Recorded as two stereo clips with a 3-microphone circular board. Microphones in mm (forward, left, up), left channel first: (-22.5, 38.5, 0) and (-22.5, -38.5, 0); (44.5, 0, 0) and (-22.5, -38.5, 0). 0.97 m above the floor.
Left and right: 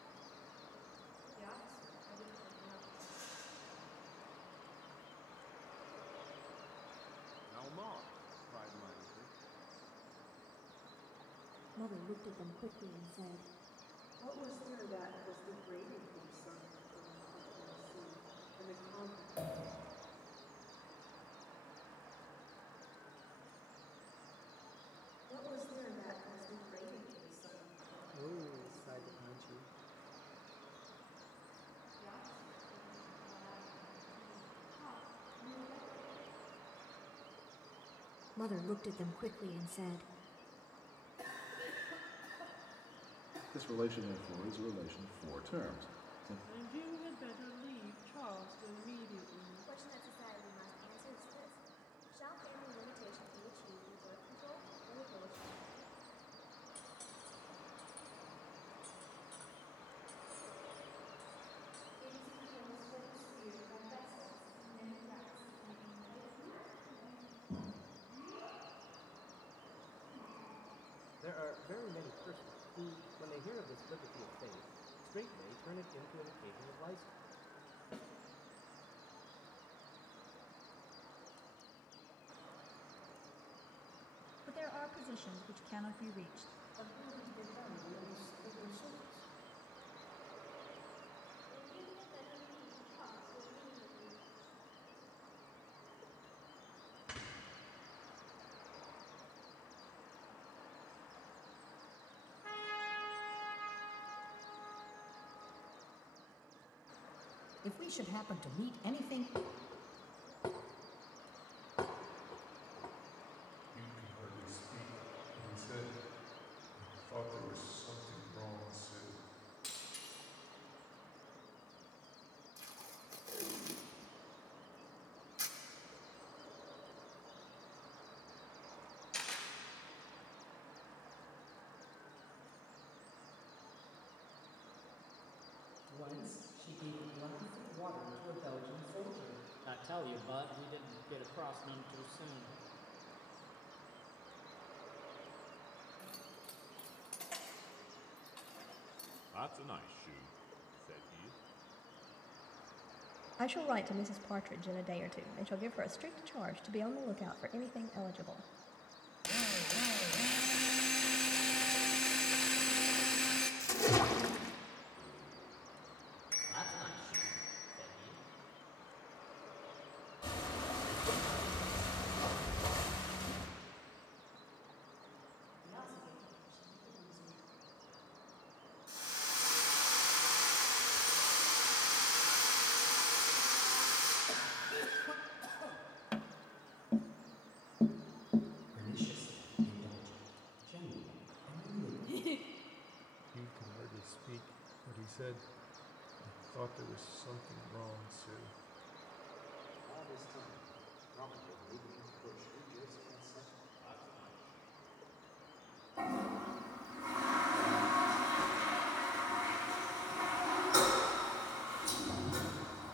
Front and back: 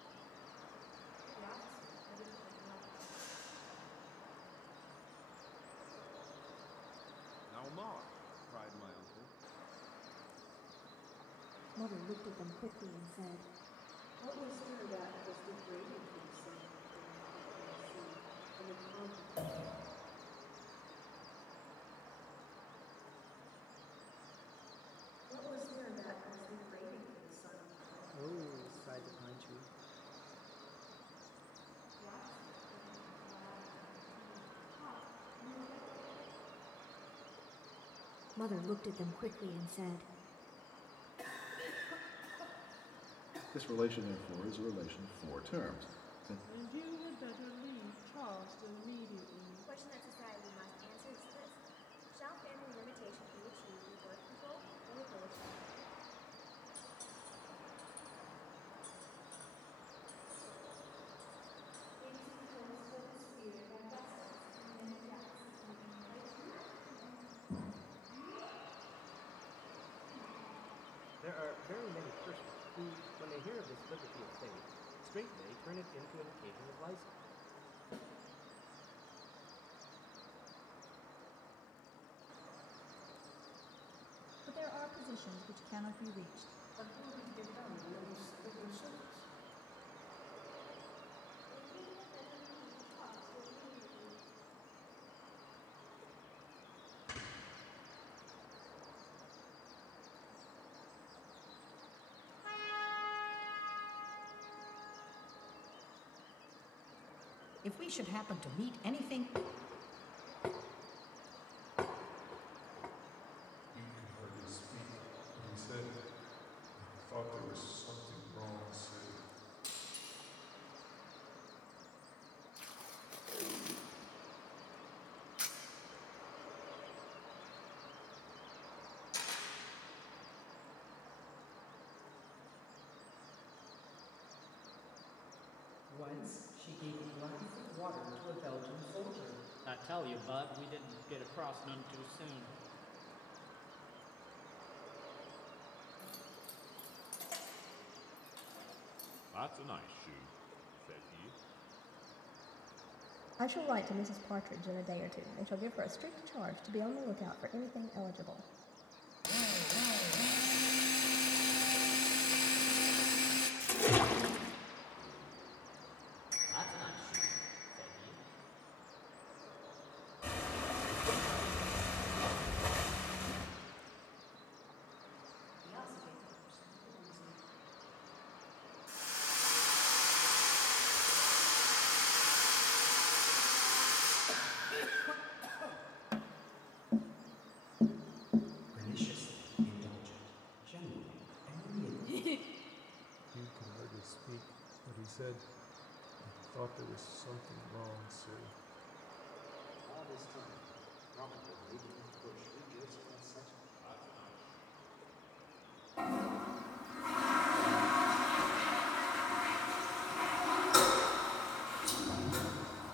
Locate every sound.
1.4 s a woman speaking: 10° right, 3 m
2.9 s a rattle: 45° right, 7 m
7.5 s a man speaking: 55° right, 0.6 m
11.8 s a woman speaking: 85° right, 0.8 m
14.2 s a woman speaking: 45° left, 3 m
19.4 s a pop: 20° left, 2 m
25.3 s a woman speaking: 55° left, 3.5 m
28.1 s a man speaking: 80° right, 0.7 m
32.0 s a woman speaking: 10° left, 7 m
38.4 s a woman speaking: straight behind, 0.6 m
41.2 s a cough: 65° right, 1.5 m
43.5 s a man speaking: 40° right, 1.2 m
46.5 s a woman speaking: 35° left, 1.0 m
49.6 s a woman speaking: 90° left, 1.4 m
55.3 s a gunshot: 15° right, 7.5 m
56.8 s cutlery clinking: straight ahead, 1.7 m
62.0 s a woman speaking: 5° right, 3.5 m
66.4 s a child speaking: 95° right, 7 m
71.2 s a man speaking: 115° left, 0.6 m
77.9 s a snare drum: 10° left, 1.9 m
84.5 s a woman speaking: 165° right, 0.6 m
86.8 s a man speaking: 75° left, 2.5 m
91.5 s a woman speaking: 20° right, 4 m
97.1 s snoring: 20° right, 5 m
102.4 s a trumpet: 30° left, 2.5 m
107.6 s a woman speaking: 115° left, 0.8 m
109.3 s dishes clattering: 105° left, 0.9 m
113.7 s a man speaking: 30° left, 5 m
119.6 s breaking glass: straight ahead, 6 m
122.6 s tape being pulled: 80° right, 1.0 m
129.1 s a camera shutter: 10° left, 3 m
135.9 s a woman speaking: 80° right, 4.5 m
139.7 s a man speaking: 80° right, 1.0 m
146.0 s keys jangling: 10° left, 1.7 m
149.3 s a man speaking: 105° right, 0.6 m
153.4 s a woman speaking: 175° right, 0.5 m
159.2 s a drill: 10° left, 0.9 m
163.6 s a splash: 80° left, 0.6 m
165.0 s a bicycle bell: 25° left, 5.5 m
166.5 s a man speaking: 15° left, 3 m
170.2 s breathing: 90° left, 1.4 m
175.6 s a woman speaking: 55° right, 7 m
178.9 s a drill: 90° right, 7.5 m
184.3 s a cough: 95° left, 1.4 m
186.1 s tapping: 165° left, 0.5 m
188.7 s a woman speaking: 65° right, 5 m
192.0 s a giggle: 55° left, 0.9 m
193.3 s a man speaking: 150° right, 0.5 m
199.9 s a man speaking: 55° left, 2.5 m
203.8 s a man speaking: 25° left, 3.5 m
206.0 s a toilet flushing: 60° right, 1.7 m